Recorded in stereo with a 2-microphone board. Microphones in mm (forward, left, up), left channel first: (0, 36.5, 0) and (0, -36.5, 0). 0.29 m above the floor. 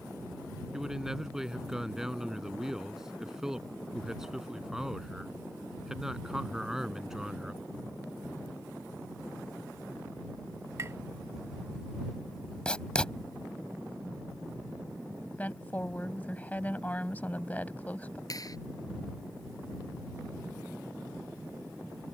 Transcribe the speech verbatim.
He would inevitably have gone down under the wheels if Philip, who had swiftly followed her, had not caught her arm and drawn her up. Bent forward with her head and arms on the bed close by.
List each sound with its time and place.
0.7 s a man speaking: 5° right (ahead or behind)
10.8 s tapping: 40° right (ahead or behind)
12.7 s writing: 15° left (ahead or behind)
15.4 s a woman speaking: 20° left (ahead or behind)
18.3 s a clap: 50° left (ahead or behind)